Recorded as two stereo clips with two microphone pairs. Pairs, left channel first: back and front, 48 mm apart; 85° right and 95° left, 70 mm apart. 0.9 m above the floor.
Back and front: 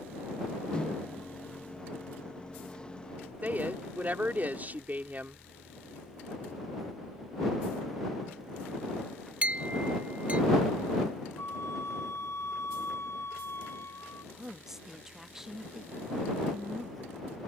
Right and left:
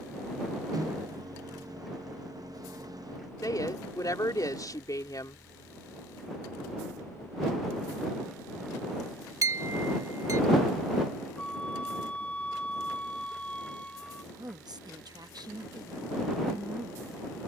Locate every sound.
0.7 s a microwave: 110° left
3.4 s a woman speaking: 55° right
9.4 s a clink: 55° left
11.4 s a flute: 155° right
14.3 s a woman speaking: 80° left